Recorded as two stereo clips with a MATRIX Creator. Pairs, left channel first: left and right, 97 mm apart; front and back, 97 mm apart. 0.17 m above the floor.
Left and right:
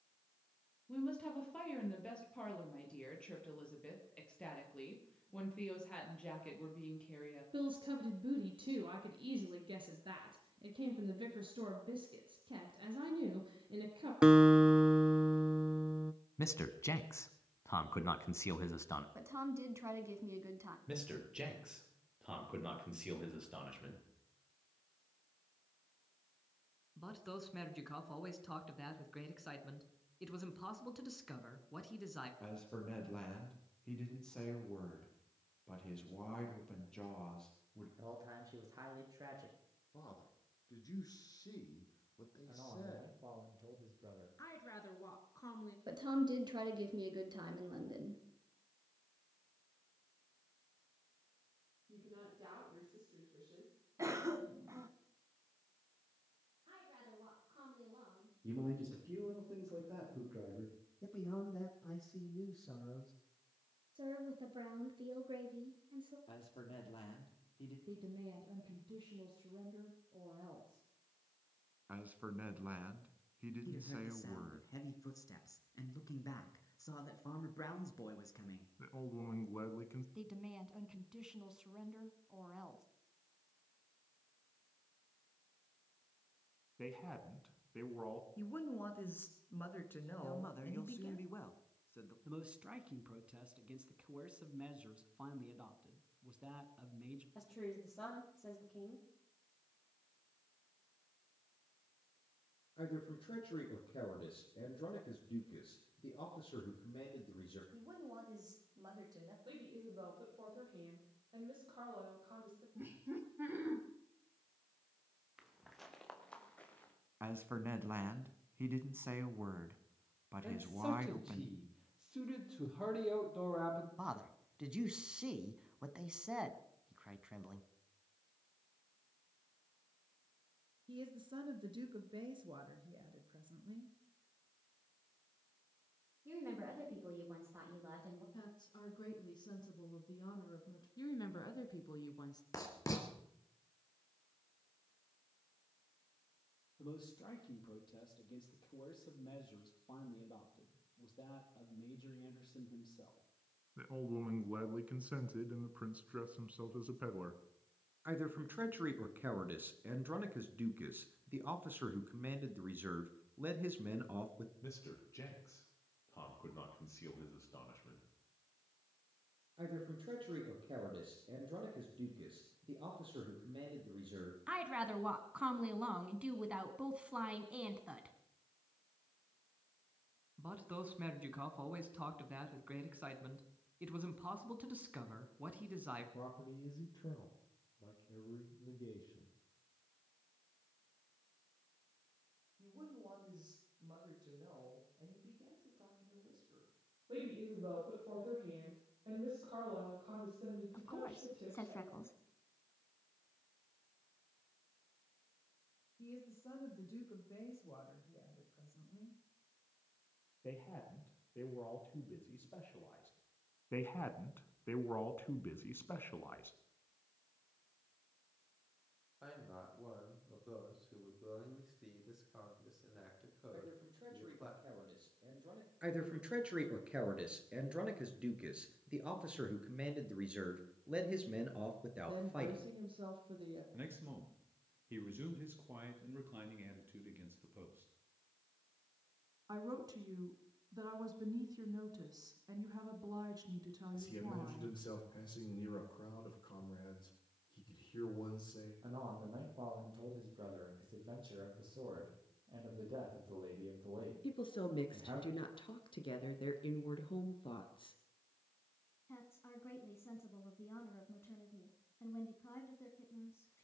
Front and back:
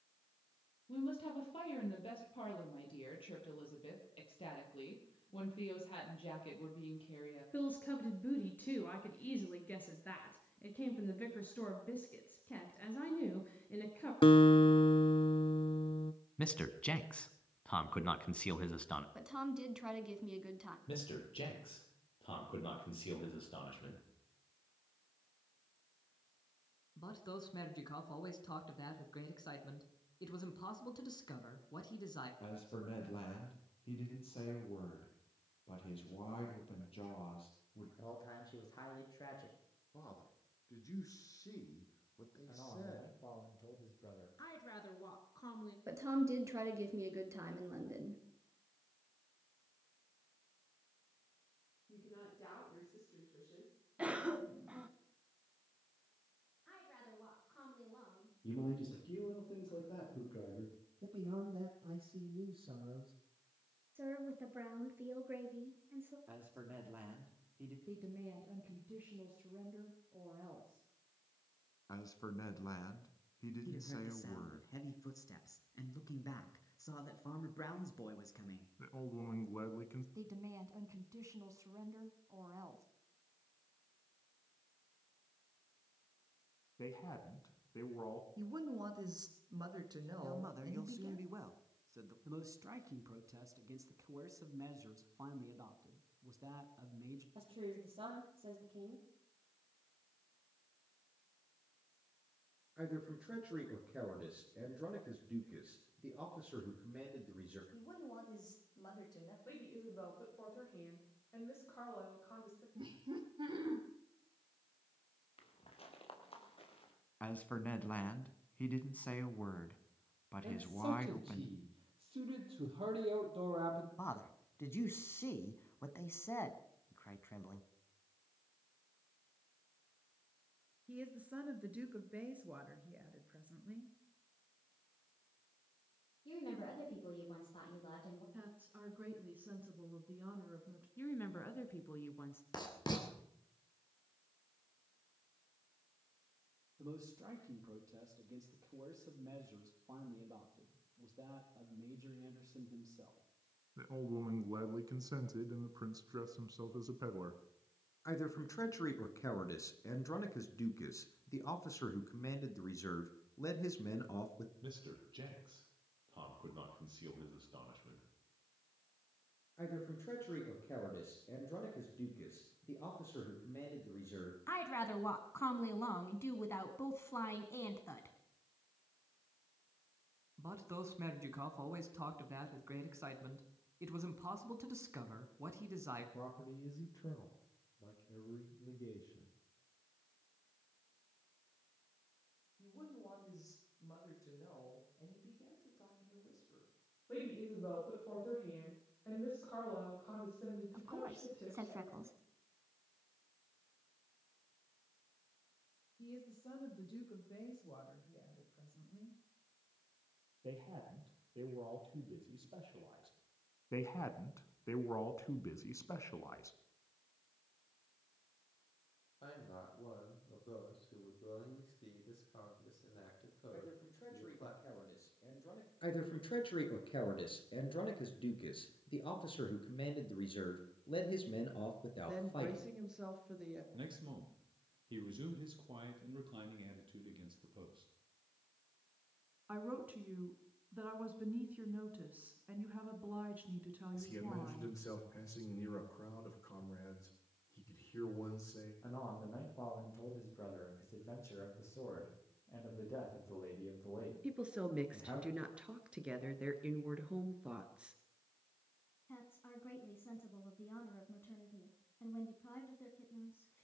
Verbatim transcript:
"We must have a fire in the best parlour, my dear," chirped Elizabeth, ecstatically, when Theo's hat and jacket were being carried up. "Phil's coveted booty, too. I could easily guess at that. It came from the Vicar's store of biscuits, kept, as I knew, in a cup—" "Mister Jenks!" Tom could not conceal his astonishment. But Tom did try to give me a good time. "Mister Jenks!" Tom could not conceal his astonishment. But though Smerdyakov always talked of that with great excitement, it was impossible to discover what he desired. As for Ned Land, he didn't say a word, but his wide-open jaws would... The whole time she was highly tragic. "Father, did you see what they Colonel said?" Colonel Fallen told his brother, "I'd rather walk calmly." But Tom did try to give me a good time in London. "You cannot doubt your sister's wishes." "I'd rather walk calmly along." "You mind just a few little things like that, poop driver." "Yet beyond that, I see new sorrows." "Serve with a brown veal gravy and sl—" As for Ned Land, he did... "They demand unconditional surrender or else." As for Ned Land, he didn't Peter say heard the a sound word. Of heavy footsteps, and looking back, saw that Farmer Brown's boy was coming. The old woman gladly con- "They demand unconditional surrender or else." They hadn't. They were all... He wouldn't want his mother to know. "Now, Mother, you'll soon be well," said the... The most striking protest against the coercive measures finally adopted was that of Major... "As true as the sun," says the king. Either from treachery or cowardice, Andronicus Ducas, the officer who commanded the reserve... He wouldn't want his mother to know. Lady Isabel put forth her hand, and Miss Carlyle condescended... As for Ned Land, he didn't say a word, but and his wide-open... tea, suited to hearty outdoor appetite... "Father, did you see what they said?" he cried, trembling. "He is the son of the Duke of Bayswater," he added presently. "You remember other people you once thought you loved and that are greatly sensible of the honor of maternity. You remember other people you once..." The most striking protest against the coercive measures finally adopted was that of Major Anderson himself. The old woman gladly consented, and the prince dressed himself as a peddler. Either from treachery or cowardice, Andronicus Ducas, the officer who commanded the reserve, led his men off with... "Mister Jenks!" Tom could not conceal his astonishment. Either from treachery or cowardice, Andronicus Ducas, the officer who commanded the reserve... "I'd rather walk calmly along and do without both flying and thud." But though Smerdyakov always talked of that with great excitement, it was impossible to discover what he desired. Property is eternal, like every negation. He wouldn't want his mother to know, and he began to talk in a whisper. Lady Isabel put forth her hand, and Miss Carlyle condescended to "Of course," said Freckles. "He is the son of the Duke of Bayswater," he added presently. They hadn't. They were all too busy specialized. They hadn't. They were all too busy specialized. "I'm not one of those who would willingly see this Congress enact a code." Either from treachery or cowardice, Andronic... Either from treachery or cowardice, Andronicus Ducas, the officer who commanded the reserve, led his men off without then fighting. Bracing himself for the... The next moment, he resumed his quiet and reclining attitude against the post. "I wrote to you that I was beneath your notice, and you have obliged me to tell As you why." As he imagined himself passing near a crowd of comrades, he could hear one say... Anon the Knight Fallen told his brother of his adventure of the sword, and of the death of the Lady of the Lake. People so mixed how... do not talk together their inward home thoughts. "Cats are greatly sensible of the honor of maternity, and when deprived of their kittens...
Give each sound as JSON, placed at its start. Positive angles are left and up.
{"t": 0.9, "sound": "a woman speaking", "azimuth_deg": 10, "distance_m": 4.0}
{"t": 7.5, "sound": "a woman speaking", "azimuth_deg": -70, "distance_m": 2.5}
{"t": 14.2, "sound": "a guitar", "azimuth_deg": -10, "distance_m": 0.5}
{"t": 16.4, "sound": "a man speaking", "azimuth_deg": 65, "distance_m": 1.1}
{"t": 19.1, "sound": "a woman speaking", "azimuth_deg": -105, "distance_m": 1.6}
{"t": 20.9, "sound": "a man speaking", "azimuth_deg": -10, "distance_m": 4.5}
{"t": 27.0, "sound": "a man speaking", "azimuth_deg": 0, "distance_m": 2.0}
{"t": 32.4, "sound": "a man speaking", "azimuth_deg": 5, "distance_m": 4.5}
{"t": 38.0, "sound": "a man speaking", "azimuth_deg": -45, "distance_m": 3.5}
{"t": 39.9, "sound": "a man speaking", "azimuth_deg": 50, "distance_m": 3.0}
{"t": 42.5, "sound": "a man speaking", "azimuth_deg": -45, "distance_m": 3.5}
{"t": 44.4, "sound": "a woman speaking", "azimuth_deg": 40, "distance_m": 2.5}
{"t": 45.9, "sound": "a woman speaking", "azimuth_deg": -125, "distance_m": 3.0}
{"t": 51.9, "sound": "a woman speaking", "azimuth_deg": -50, "distance_m": 8.0}
{"t": 54.0, "sound": "a cough", "azimuth_deg": -115, "distance_m": 1.3}
{"t": 56.6, "sound": "a woman speaking", "azimuth_deg": -85, "distance_m": 10.0}
{"t": 58.4, "sound": "a man speaking", "azimuth_deg": -35, "distance_m": 6.0}
{"t": 61.0, "sound": "a man speaking", "azimuth_deg": 165, "distance_m": 5.5}
{"t": 64.0, "sound": "a woman speaking", "azimuth_deg": -115, "distance_m": 3.0}
{"t": 66.3, "sound": "a man speaking", "azimuth_deg": 110, "distance_m": 5.0}
{"t": 67.9, "sound": "a woman speaking", "azimuth_deg": -115, "distance_m": 2.5}
{"t": 71.9, "sound": "a man speaking", "azimuth_deg": -25, "distance_m": 1.4}
{"t": 73.7, "sound": "a man speaking", "azimuth_deg": 45, "distance_m": 2.0}
{"t": 78.8, "sound": "a man speaking", "azimuth_deg": 50, "distance_m": 1.4}
{"t": 80.2, "sound": "a woman speaking", "azimuth_deg": -170, "distance_m": 1.5}
{"t": 86.8, "sound": "a man speaking", "azimuth_deg": 0, "distance_m": 2.0}
{"t": 88.4, "sound": "a woman speaking", "azimuth_deg": 155, "distance_m": 2.0}
{"t": 90.2, "sound": "a man speaking", "azimuth_deg": 145, "distance_m": 1.5}
{"t": 92.2, "sound": "a man speaking", "azimuth_deg": -160, "distance_m": 1.6}
{"t": 97.3, "sound": "a woman speaking", "azimuth_deg": 170, "distance_m": 5.0}
{"t": 102.8, "sound": "a man speaking", "azimuth_deg": 100, "distance_m": 4.0}
{"t": 107.7, "sound": "a woman speaking", "azimuth_deg": -45, "distance_m": 7.0}
{"t": 109.5, "sound": "a woman speaking", "azimuth_deg": -65, "distance_m": 9.0}
{"t": 112.8, "sound": "laughter", "azimuth_deg": -155, "distance_m": 3.5}
{"t": 115.4, "sound": "footsteps", "azimuth_deg": -5, "distance_m": 3.0}
{"t": 117.2, "sound": "a man speaking", "azimuth_deg": -55, "distance_m": 1.2}
{"t": 120.4, "sound": "a man speaking", "azimuth_deg": -175, "distance_m": 4.5}
{"t": 124.0, "sound": "a man speaking", "azimuth_deg": -20, "distance_m": 1.2}
{"t": 130.9, "sound": "a woman speaking", "azimuth_deg": -110, "distance_m": 2.0}
{"t": 136.2, "sound": "a woman speaking", "azimuth_deg": -30, "distance_m": 10.0}
{"t": 138.3, "sound": "a woman speaking", "azimuth_deg": 110, "distance_m": 2.5}
{"t": 141.0, "sound": "a woman speaking", "azimuth_deg": 60, "distance_m": 1.8}
{"t": 142.5, "sound": "writing", "azimuth_deg": 40, "distance_m": 3.0}
{"t": 146.8, "sound": "a man speaking", "azimuth_deg": 125, "distance_m": 5.0}
{"t": 153.8, "sound": "a man speaking", "azimuth_deg": -160, "distance_m": 1.3}
{"t": 158.1, "sound": "a man speaking", "azimuth_deg": -30, "distance_m": 1.5}
{"t": 164.6, "sound": "a man speaking", "azimuth_deg": 150, "distance_m": 5.5}
{"t": 169.6, "sound": "a man speaking", "azimuth_deg": -60, "distance_m": 4.0}
{"t": 174.5, "sound": "a woman speaking", "azimuth_deg": -25, "distance_m": 1.5}
{"t": 180.4, "sound": "a man speaking", "azimuth_deg": -150, "distance_m": 1.9}
{"t": 186.1, "sound": "a man speaking", "azimuth_deg": 50, "distance_m": 3.0}
{"t": 192.6, "sound": "a woman speaking", "azimuth_deg": -50, "distance_m": 8.0}
{"t": 197.1, "sound": "a woman speaking", "azimuth_deg": -70, "distance_m": 10.0}
{"t": 200.7, "sound": "a woman speaking", "azimuth_deg": 135, "distance_m": 1.9}
{"t": 206.0, "sound": "a woman speaking", "azimuth_deg": 35, "distance_m": 6.0}
{"t": 210.4, "sound": "a man speaking", "azimuth_deg": 160, "distance_m": 5.5}
{"t": 213.7, "sound": "a man speaking", "azimuth_deg": 35, "distance_m": 1.3}
{"t": 219.2, "sound": "a man speaking", "azimuth_deg": -5, "distance_m": 6.0}
{"t": 223.5, "sound": "a man speaking", "azimuth_deg": -55, "distance_m": 5.0}
{"t": 225.8, "sound": "a man speaking", "azimuth_deg": -10, "distance_m": 2.5}
{"t": 232.1, "sound": "a woman speaking", "azimuth_deg": -100, "distance_m": 3.5}
{"t": 233.7, "sound": "a man speaking", "azimuth_deg": -155, "distance_m": 3.0}
{"t": 239.5, "sound": "a woman speaking", "azimuth_deg": -115, "distance_m": 2.5}
{"t": 243.9, "sound": "a man speaking", "azimuth_deg": 55, "distance_m": 8.0}
{"t": 248.8, "sound": "a man speaking", "azimuth_deg": -60, "distance_m": 7.0}
{"t": 254.2, "sound": "a woman speaking", "azimuth_deg": 100, "distance_m": 2.0}
{"t": 259.1, "sound": "a woman speaking", "azimuth_deg": 50, "distance_m": 1.6}